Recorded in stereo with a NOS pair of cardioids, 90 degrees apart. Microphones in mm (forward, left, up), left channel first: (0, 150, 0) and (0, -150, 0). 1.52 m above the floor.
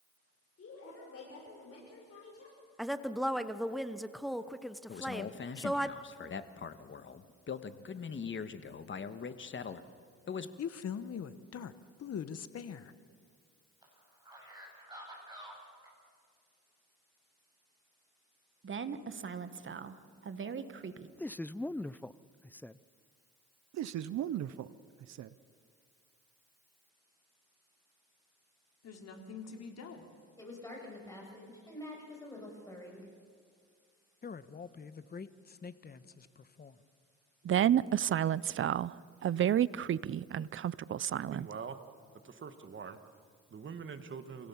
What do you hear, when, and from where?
0.6 s a woman speaking: 50° left, 6.5 m
2.8 s a woman speaking: straight ahead, 0.9 m
4.9 s a man speaking: 40° left, 1.5 m
10.6 s a woman speaking: 55° left, 1.2 m
13.8 s a man speaking: 15° right, 10 m
18.6 s a woman speaking: 40° right, 1.6 m
21.2 s a man speaking: 5° left, 0.6 m
23.7 s a man speaking: 65° right, 0.8 m
28.8 s a woman speaking: 60° left, 3.5 m
30.4 s a woman speaking: 10° left, 8.5 m
34.2 s a man speaking: 30° left, 1.0 m
37.5 s a woman speaking: 45° right, 0.6 m
41.3 s a man speaking: 40° right, 1.7 m